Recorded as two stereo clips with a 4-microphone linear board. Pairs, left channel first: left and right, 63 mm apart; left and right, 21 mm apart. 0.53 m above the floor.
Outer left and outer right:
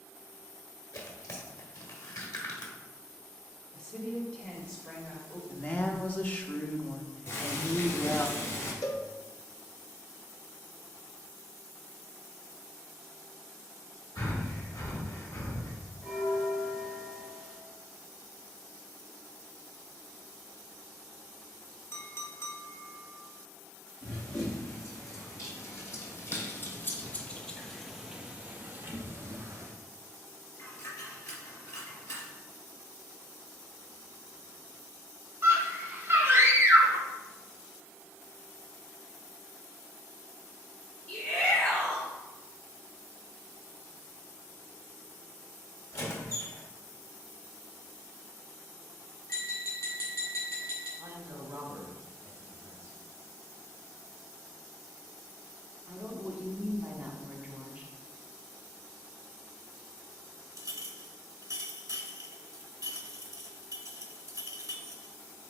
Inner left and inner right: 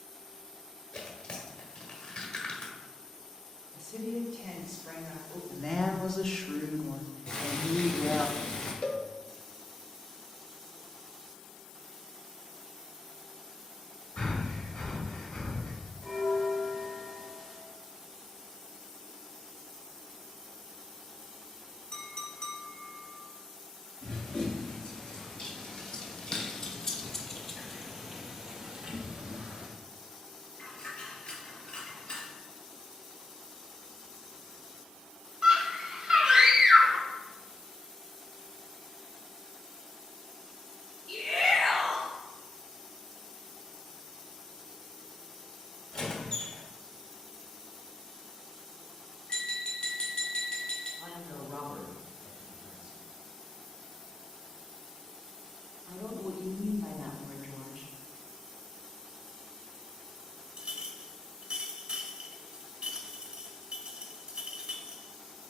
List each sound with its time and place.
0.9 s tearing paper: 65° left (ahead or behind), 1.6 m
3.7 s a woman speaking: 10° left (ahead or behind), 2 m
5.5 s a woman speaking: 25° left (ahead or behind), 0.7 m
7.3 s boiling: 55° left (ahead or behind), 3 m
8.8 s a cowbell: 60° left (ahead or behind), 0.6 m
14.2 s breathing: 70° left (ahead or behind), 3 m
16.0 s a bell: 5° right (ahead or behind), 1.6 m
21.9 s a clink: 45° left (ahead or behind), 0.9 m
24.0 s running footsteps: 65° left (ahead or behind), 2.5 m; by 29.8 s 55° right (ahead or behind), 1.4 m
30.6 s a dropped coin: 80° left, 3 m
35.4 s a scream: 45° right (ahead or behind), 1.5 m
41.1 s a shout: 20° left (ahead or behind), 1.7 m
45.9 s a squeak: 55° left (ahead or behind), 1.3 m
49.3 s tapping: 75° left (ahead or behind), 3 m
51.0 s a man speaking: 55° right (ahead or behind), 1.5 m
55.9 s a woman speaking: 25° right (ahead or behind), 1.1 m
60.6 s a clink: 70° right (ahead or behind), 1.2 m